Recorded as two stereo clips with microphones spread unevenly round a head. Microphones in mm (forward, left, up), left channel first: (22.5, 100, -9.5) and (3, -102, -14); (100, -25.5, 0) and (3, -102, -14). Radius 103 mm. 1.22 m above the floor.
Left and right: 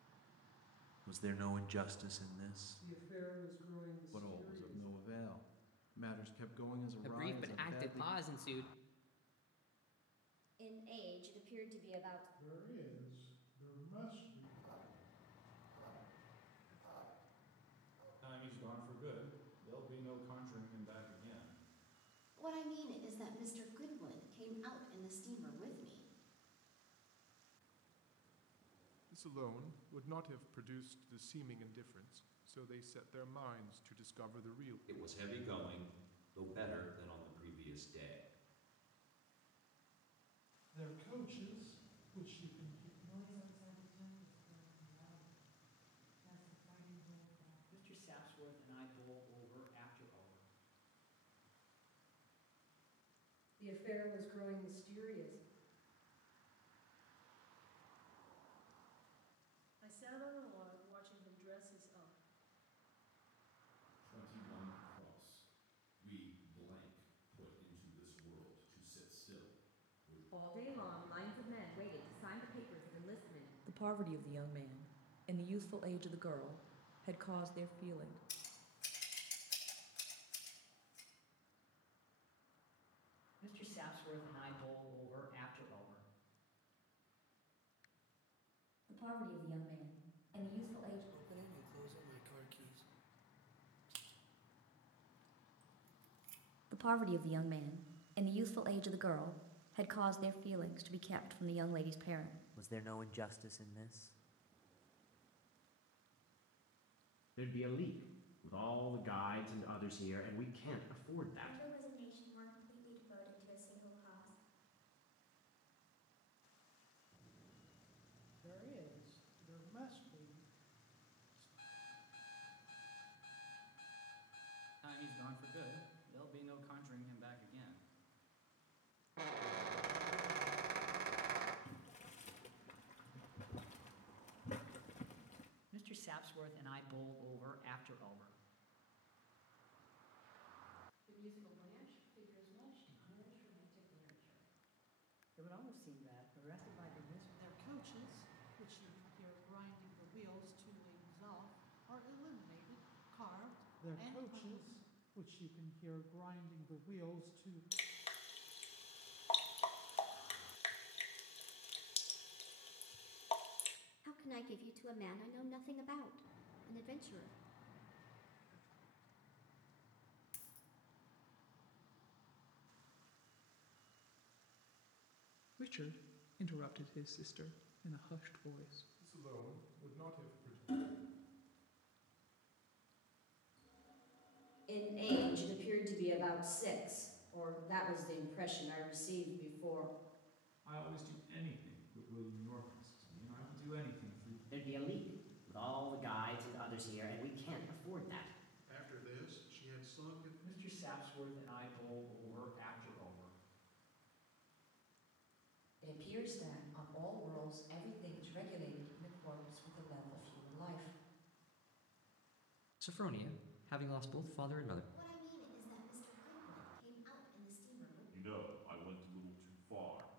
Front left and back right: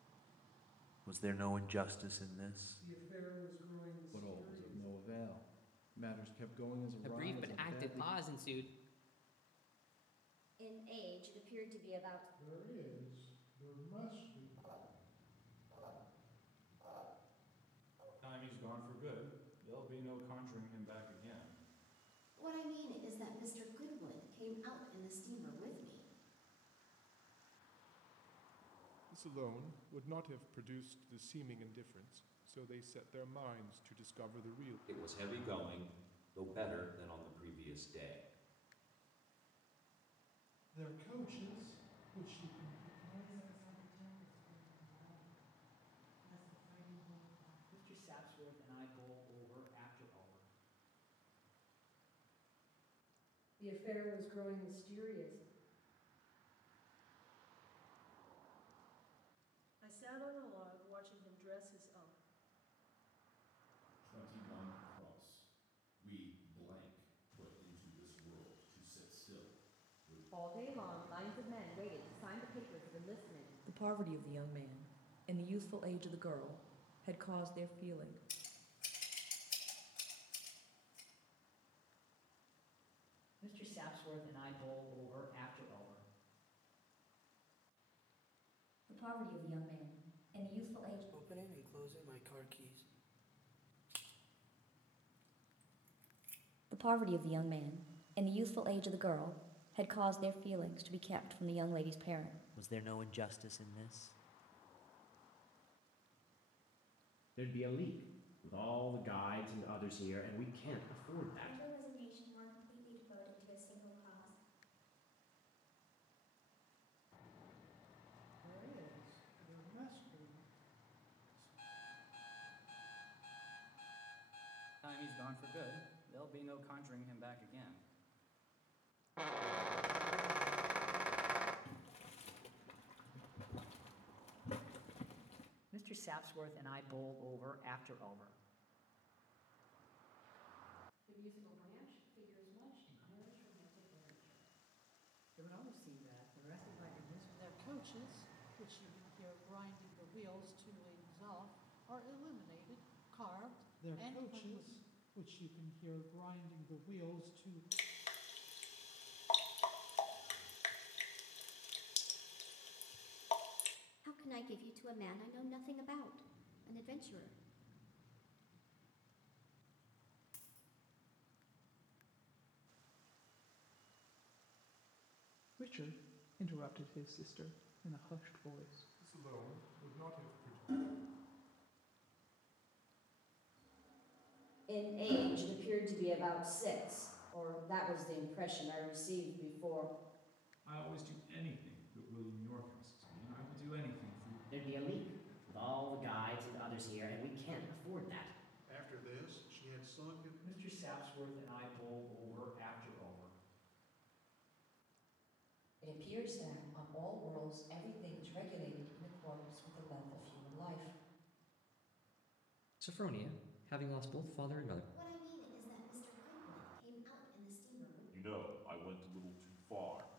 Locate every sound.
1.1 s a man speaking: 65° right, 1.0 m
2.8 s a woman speaking: 160° left, 6.5 m
4.1 s a man speaking: 65° left, 0.8 m
7.0 s a man speaking: 40° left, 0.8 m
10.6 s a woman speaking: 150° right, 1.9 m
12.4 s a man speaking: 105° left, 4 m
14.6 s a squeak: 115° right, 5 m
18.2 s a man speaking: 170° right, 4 m
22.4 s a woman speaking: straight behind, 3.5 m
29.1 s a man speaking: 120° right, 0.6 m
34.9 s a man speaking: 95° right, 3 m
40.7 s a man speaking: 165° left, 7 m
43.0 s a woman speaking: 160° left, 5.5 m
47.7 s a man speaking: 145° left, 2.5 m
53.6 s a woman speaking: 130° left, 5 m
59.8 s a woman speaking: 150° right, 2.5 m
64.0 s a man speaking: 140° left, 7 m
70.3 s a woman speaking: 130° left, 1.3 m
73.7 s a woman speaking: 145° right, 0.9 m
78.3 s scissors: 45° left, 2.5 m
83.4 s a man speaking: 135° left, 4 m
88.9 s a woman speaking: 170° right, 7.5 m
91.1 s keys jangling: 65° right, 1.2 m
96.7 s a woman speaking: 115° right, 0.8 m
102.6 s a man speaking: 5° left, 0.5 m
107.4 s a man speaking: 60° left, 1.0 m
111.4 s a woman speaking: 50° left, 5 m
118.4 s a man speaking: 170° left, 2 m
121.6 s an alarm clock: 55° left, 6.5 m
124.8 s a man speaking: 75° right, 1.8 m
129.2 s a squeak: 60° right, 1.1 m
131.7 s boiling: 35° left, 0.8 m
135.7 s a man speaking: 75° right, 1.3 m
141.1 s a woman speaking: 170° left, 5.5 m
145.4 s a man speaking: 175° right, 2 m
147.4 s a man speaking: 90° right, 2 m
153.8 s a man speaking: 10° left, 0.9 m
157.7 s dripping: 25° left, 0.8 m
164.0 s a woman speaking: 35° left, 0.9 m
170.3 s a dropped coin: 100° left, 0.9 m
175.6 s a woman speaking: 120° left, 0.8 m
179.0 s a man speaking: 155° right, 4.5 m
180.7 s hammering: 145° left, 0.9 m
184.7 s a woman speaking: 135° left, 3.5 m
190.7 s a man speaking: 170° right, 8.5 m
194.5 s a man speaking: 160° left, 3 m
198.7 s a man speaking: 125° right, 4 m
200.4 s a man speaking: 155° left, 7.5 m
205.8 s a woman speaking: 115° left, 9 m
212.8 s a man speaking: 60° left, 1.0 m
214.9 s a woman speaking: 65° left, 5.5 m
218.1 s a man speaking: 75° right, 2.0 m